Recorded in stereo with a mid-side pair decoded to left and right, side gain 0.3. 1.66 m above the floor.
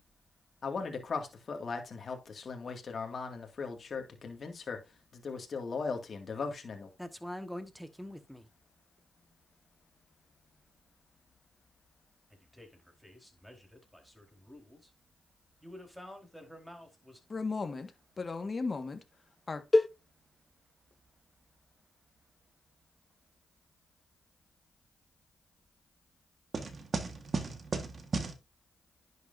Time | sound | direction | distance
0.6 | a man speaking | 50° left | 2 m
7.0 | a man speaking | 5° right | 1.3 m
12.3 | a man speaking | 10° right | 4 m
17.3 | a woman speaking | 35° left | 1.5 m
19.7 | a cowbell | 20° left | 0.6 m
26.5 | knocking | 55° right | 1.5 m